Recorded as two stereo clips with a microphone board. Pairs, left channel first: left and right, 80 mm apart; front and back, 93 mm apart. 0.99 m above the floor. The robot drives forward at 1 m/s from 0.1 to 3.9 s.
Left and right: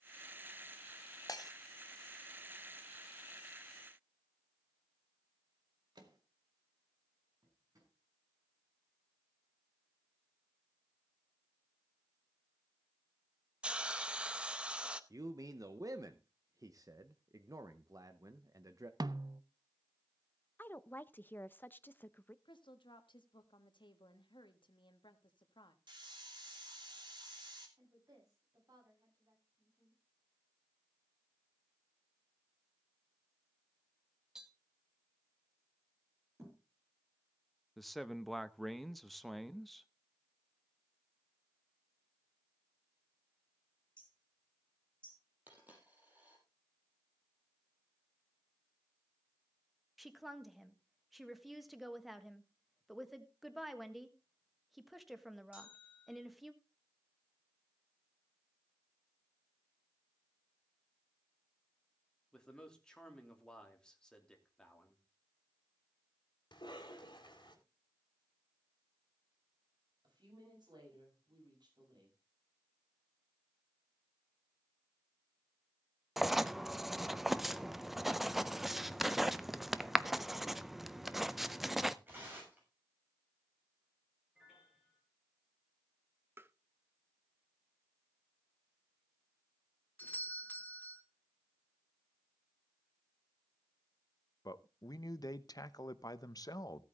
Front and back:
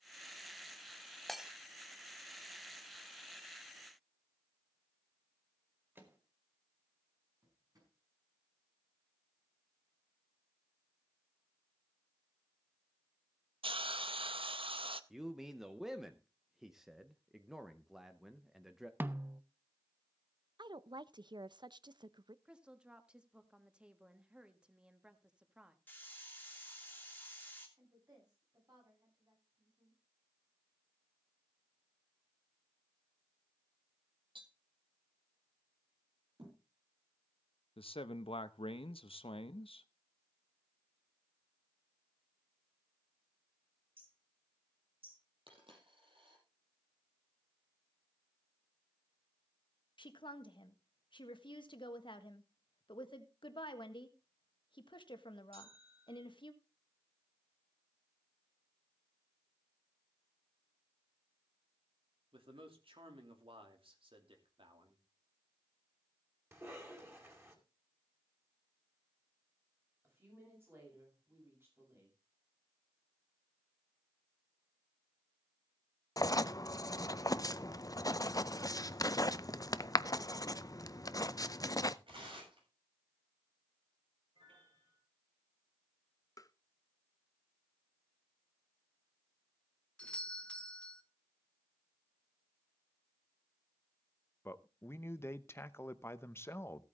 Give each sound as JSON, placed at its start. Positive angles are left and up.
{"t": 1.3, "sound": "breaking glass", "azimuth_deg": 85, "distance_m": 0.8}
{"t": 6.0, "sound": "a microwave", "azimuth_deg": -115, "distance_m": 2.0}
{"t": 7.4, "sound": "a drawer", "azimuth_deg": -135, "distance_m": 6.0}
{"t": 13.6, "sound": "a hiss", "azimuth_deg": -165, "distance_m": 0.7}
{"t": 15.1, "sound": "a man speaking", "azimuth_deg": -100, "distance_m": 0.8}
{"t": 19.0, "sound": "a snare drum", "azimuth_deg": -115, "distance_m": 0.6}
{"t": 20.6, "sound": "a woman speaking", "azimuth_deg": 150, "distance_m": 0.5}
{"t": 22.4, "sound": "a woman speaking", "azimuth_deg": 100, "distance_m": 1.3}
{"t": 25.9, "sound": "a hiss", "azimuth_deg": -70, "distance_m": 3.0}
{"t": 27.8, "sound": "a woman speaking", "azimuth_deg": -135, "distance_m": 8.0}
{"t": 34.4, "sound": "tapping", "azimuth_deg": -170, "distance_m": 1.5}
{"t": 36.4, "sound": "a thud", "azimuth_deg": -150, "distance_m": 6.5}
{"t": 37.8, "sound": "a man speaking", "azimuth_deg": 0, "distance_m": 0.6}
{"t": 44.0, "sound": "hammering", "azimuth_deg": 165, "distance_m": 5.5}
{"t": 45.5, "sound": "a dropped coin", "azimuth_deg": -160, "distance_m": 4.5}
{"t": 50.0, "sound": "a woman speaking", "azimuth_deg": 0, "distance_m": 1.5}
{"t": 55.5, "sound": "a bell", "azimuth_deg": -165, "distance_m": 8.5}
{"t": 62.3, "sound": "a man speaking", "azimuth_deg": 170, "distance_m": 2.5}
{"t": 66.5, "sound": "a cough", "azimuth_deg": 115, "distance_m": 4.5}
{"t": 70.0, "sound": "a woman speaking", "azimuth_deg": -115, "distance_m": 7.5}
{"t": 76.2, "sound": "writing", "azimuth_deg": -5, "distance_m": 0.5}
{"t": 82.1, "sound": "tearing paper", "azimuth_deg": -155, "distance_m": 7.0}
{"t": 84.3, "sound": "a piano", "azimuth_deg": -175, "distance_m": 6.0}
{"t": 86.4, "sound": "tapping", "azimuth_deg": -35, "distance_m": 0.6}
{"t": 90.0, "sound": "a doorbell", "azimuth_deg": 60, "distance_m": 1.3}
{"t": 94.5, "sound": "a man speaking", "azimuth_deg": 60, "distance_m": 0.8}